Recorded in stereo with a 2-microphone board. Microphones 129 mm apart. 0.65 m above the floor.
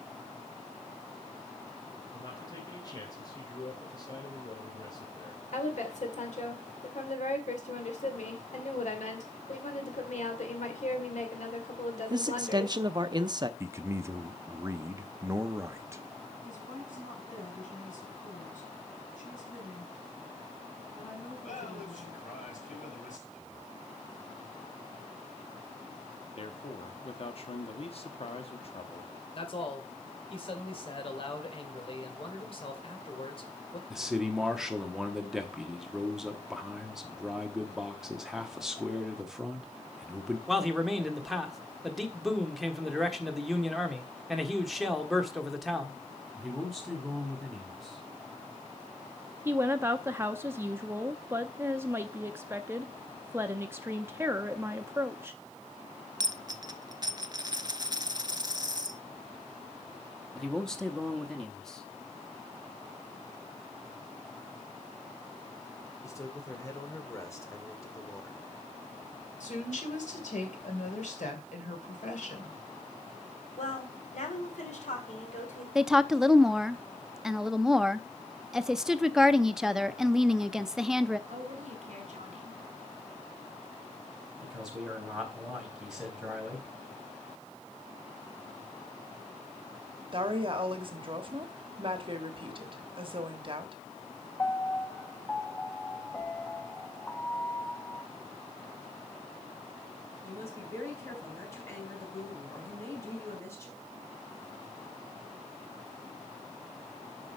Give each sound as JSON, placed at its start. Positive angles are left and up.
{"t": 2.1, "sound": "a man speaking", "side_deg": 30, "distance_m": 2.5}
{"t": 5.5, "sound": "a woman speaking", "side_deg": 65, "distance_m": 2.5}
{"t": 12.1, "sound": "a man speaking", "side_deg": -35, "distance_m": 0.7}
{"t": 13.6, "sound": "a man speaking", "side_deg": -20, "distance_m": 0.6}
{"t": 16.4, "sound": "a woman speaking", "side_deg": 75, "distance_m": 5.5}
{"t": 21.4, "sound": "a man speaking", "side_deg": 75, "distance_m": 5.0}
{"t": 26.4, "sound": "a man speaking", "side_deg": 50, "distance_m": 0.9}
{"t": 29.4, "sound": "a man speaking", "side_deg": 45, "distance_m": 2.0}
{"t": 33.9, "sound": "a man speaking", "side_deg": -5, "distance_m": 1.2}
{"t": 40.5, "sound": "a man speaking", "side_deg": 0, "distance_m": 1.5}
{"t": 46.4, "sound": "a man speaking", "side_deg": 10, "distance_m": 1.7}
{"t": 49.5, "sound": "a woman speaking", "side_deg": -20, "distance_m": 0.6}
{"t": 56.2, "sound": "a dropped coin", "side_deg": -30, "distance_m": 0.7}
{"t": 60.4, "sound": "a man speaking", "side_deg": 5, "distance_m": 0.9}
{"t": 66.0, "sound": "a man speaking", "side_deg": 25, "distance_m": 1.9}
{"t": 69.4, "sound": "a woman speaking", "side_deg": 70, "distance_m": 2.5}
{"t": 73.6, "sound": "a woman speaking", "side_deg": 65, "distance_m": 2.5}
{"t": 75.8, "sound": "a woman speaking", "side_deg": -5, "distance_m": 0.5}
{"t": 81.3, "sound": "a woman speaking", "side_deg": -60, "distance_m": 3.5}
{"t": 84.4, "sound": "a man speaking", "side_deg": -5, "distance_m": 3.5}
{"t": 90.1, "sound": "a woman speaking", "side_deg": -40, "distance_m": 1.2}
{"t": 94.4, "sound": "a piano", "side_deg": 10, "distance_m": 0.9}
{"t": 100.2, "sound": "a woman speaking", "side_deg": 20, "distance_m": 4.0}